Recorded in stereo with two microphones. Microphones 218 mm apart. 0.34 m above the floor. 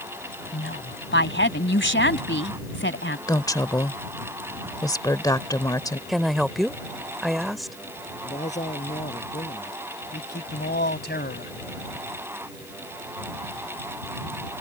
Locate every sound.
0.5 s a woman speaking: 65° left (ahead or behind)
3.3 s a woman speaking: 15° left (ahead or behind)
6.1 s a woman speaking: centre (ahead or behind)
8.2 s a man speaking: 35° left (ahead or behind)
10.1 s a man speaking: 55° left (ahead or behind)